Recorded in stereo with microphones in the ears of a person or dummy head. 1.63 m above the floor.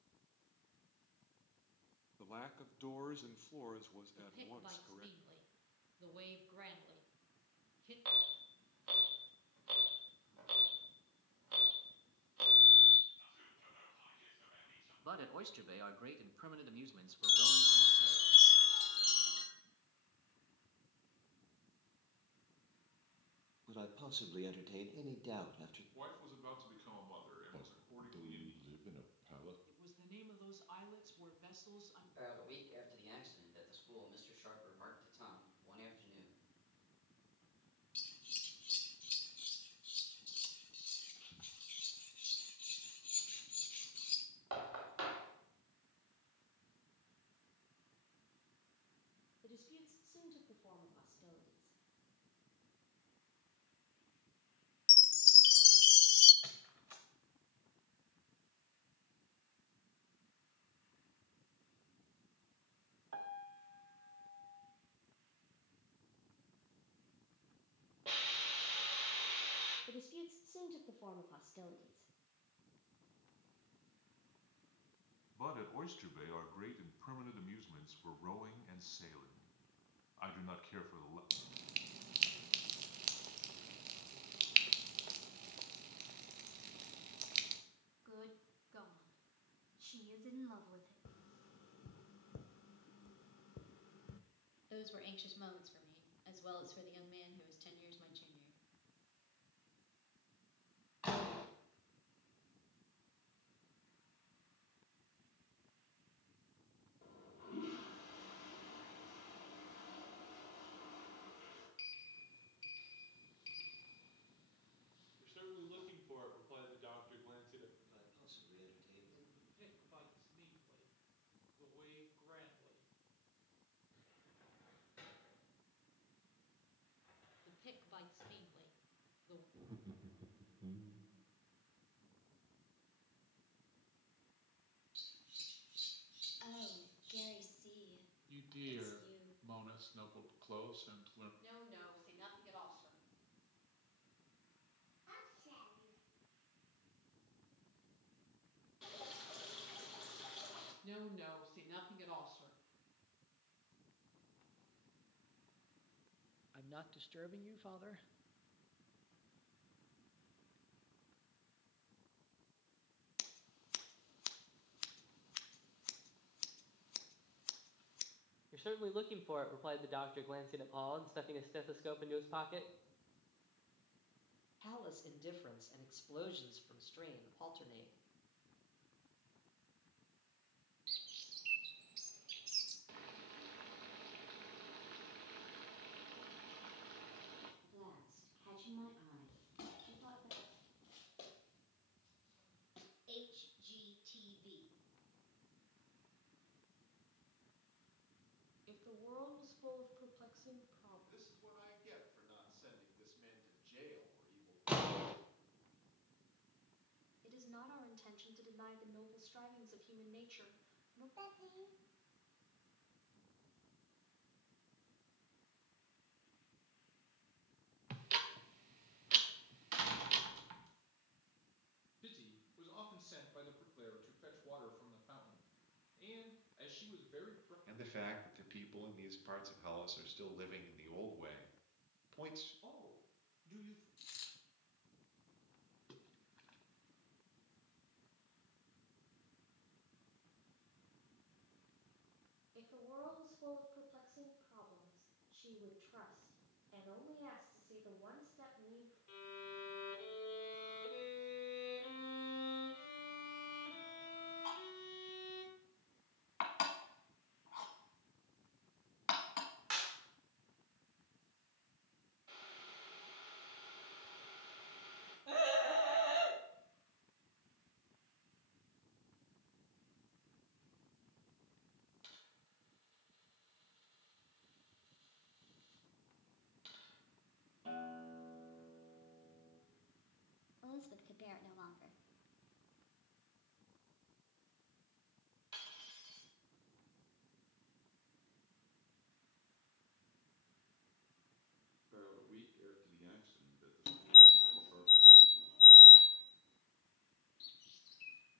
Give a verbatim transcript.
The lack of doors and floors was at Pick once bites correct. Meanly. The wave grandly. Hit. But at Oyster Bay are great and permanent amusements for rowing and sailing. Would I possibly entertain any doubt after... Wife was about to become a mother and was accordingly in need. Live in a pallet? It was the name of those islets where vessels... Un- About a week after the accident at the school, Mister Sharp remarked to Tom one afternoon. The disputes soon took the form of hostilities. The disputes soon took the form of hostilities. But at Oyster Bay are great and permanent amusements for rowing and sailing. I do not care for the... Le- Good God. She is in love with him. Those were anxious moments for me, as well as for the young man who was ten years my junior. Certainly looking for it, replied the doctor, glancing at... Could I possibly entertain in... Pick bites neatly. The wave grandly. The pick bites neatly. The... Oh, Gary C. You dear. You. Mona snuggled close and learned... No, no, say nothing at all, sir. No, no, say nothing at all, sir. I'm not disturbing you, Father? You're certainly looking for it, replied the doctor, glancing at Paul and stuffing his stethoscope into his pocket. Callous indifference and explosions from strain alternating. At last, catching my eye, she thought that... H G T V. If the world was full of perplexing problems... This is what I get for not sending this man to jail for evil... It is not our intention to deny the noble strivings of human nature, nor... Betsy! Kitty was often sent by the bricklayer to fetch water from the fountain, and as she was very pr- and the fact that the people in these parts of Hollis are still living in the old way points. Oh, do you? Th- if the world was full of perplexing problems, she would trust and only ask to see the one step need. Elizabeth could bear it no longer. About a week after the accident at the school, Mister Sharp...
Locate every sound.
2.2 s a man speaking: 10° left (ahead or behind), 0.8 m
4.2 s a man speaking: 50° right (ahead or behind), 1.7 m
8.1 s an alarm: 75° right (ahead or behind), 1.8 m
13.2 s whispering: 50° right (ahead or behind), 4.5 m
15.0 s a man speaking: 80° right, 0.9 m
17.2 s a chime: 35° left (ahead or behind), 1.7 m
23.7 s a man speaking: 20° right (ahead or behind), 0.8 m
25.9 s a man speaking: 65° right (ahead or behind), 2.5 m
27.5 s a man speaking: 30° right (ahead or behind), 0.9 m
29.7 s a woman speaking: 90° right, 1.2 m
32.1 s a man speaking: 60° right (ahead or behind), 6 m
38.0 s scissors: 5° left (ahead or behind), 1.0 m
44.5 s knocking: 70° right (ahead or behind), 2.5 m
49.4 s a woman speaking: 15° left (ahead or behind), 1.8 m
54.9 s a chime: 75° left (ahead or behind), 0.5 m
56.4 s a squeak: 10° right (ahead or behind), 0.9 m
63.1 s a piano: 55° right (ahead or behind), 1.0 m
68.0 s a hiss: 35° right (ahead or behind), 4.5 m
69.9 s a woman speaking: 10° left (ahead or behind), 1.0 m
75.3 s a man speaking: 60° left (ahead or behind), 0.8 m
81.3 s dripping: 50° right (ahead or behind), 0.6 m
88.0 s a woman speaking: 55° right (ahead or behind), 1.1 m
91.0 s tapping: 60° left (ahead or behind), 0.5 m
94.7 s a woman speaking: 55° left (ahead or behind), 2.0 m
101.0 s a door slam: 5° right (ahead or behind), 1.0 m
107.0 s a toilet flushing: 45° left (ahead or behind), 2.5 m
111.8 s a sliding door: 20° left (ahead or behind), 0.8 m
115.2 s a man speaking: 40° right (ahead or behind), 3 m
117.8 s a man speaking: 75° right (ahead or behind), 6 m
119.3 s a man speaking: 15° right (ahead or behind), 4.5 m
123.9 s a cupboard door: 10° left (ahead or behind), 1.7 m
127.5 s a man speaking: 55° left (ahead or behind), 1.3 m
129.5 s laughter: 20° right (ahead or behind), 0.6 m
134.9 s scissors: 40° right (ahead or behind), 1.4 m
136.4 s a woman speaking: 50° left (ahead or behind), 2 m
138.3 s a man speaking: 55° right (ahead or behind), 1.5 m
141.4 s a woman speaking: 40° right (ahead or behind), 5.5 m
145.1 s a child speaking: 85° right, 4 m
148.8 s dripping: 5° right (ahead or behind), 2 m
150.8 s a woman speaking: 50° right (ahead or behind), 1.7 m
156.5 s a man speaking: 5° right (ahead or behind), 0.6 m
163.2 s scissors: 75° left (ahead or behind), 0.6 m
168.5 s a man speaking: 5° right (ahead or behind), 0.5 m
174.6 s a man speaking: 20° left (ahead or behind), 1.3 m
180.9 s a bird: 50° right (ahead or behind), 0.7 m
182.9 s boiling: 45° right (ahead or behind), 0.6 m
187.6 s a woman speaking: 70° right (ahead or behind), 2 m
189.3 s footsteps: 50° left (ahead or behind), 2.5 m; by 192.9 s centre (ahead or behind), 2.5 m
193.1 s a woman speaking: 75° right (ahead or behind), 3.5 m
198.7 s a woman speaking: 75° right (ahead or behind), 1.7 m
201.1 s a man speaking: 85° right, 3 m
204.7 s a door slam: 5° right (ahead or behind), 0.8 m
207.2 s a woman speaking: 50° right (ahead or behind), 1.2 m
211.2 s a child speaking: 20° right (ahead or behind), 1.3 m
217.9 s ticking: 40° right (ahead or behind), 0.8 m
219.7 s a door slam: 70° right (ahead or behind), 1.1 m
222.0 s a man speaking: centre (ahead or behind), 2.5 m
227.7 s a man speaking: 60° right (ahead or behind), 1.7 m
232.6 s a man speaking: 45° right (ahead or behind), 2 m
234.0 s a dropped coin: 55° left (ahead or behind), 1.8 m
235.9 s a splash: 5° right (ahead or behind), 0.8 m
242.6 s a woman speaking: 60° right (ahead or behind), 1.8 m
249.1 s a violin: 45° left (ahead or behind), 2.5 m
254.4 s cutlery clinking: 50° left (ahead or behind), 1.2 m
259.7 s a clap: 35° right (ahead or behind), 1.3 m
262.3 s boiling: 20° right (ahead or behind), 2 m
265.3 s a scream: 80° right, 3.5 m
272.0 s a dropped coin: 35° right (ahead or behind), 2.5 m
277.6 s a guitar: 35° right (ahead or behind), 3 m
280.6 s a woman speaking: 55° left (ahead or behind), 0.8 m
285.5 s cutlery clinking: 25° right (ahead or behind), 2 m
291.9 s a man speaking: 50° right (ahead or behind), 1.2 m
293.9 s a fire alarm: 30° left (ahead or behind), 1.1 m
297.4 s a bird: 45° left (ahead or behind), 1.1 m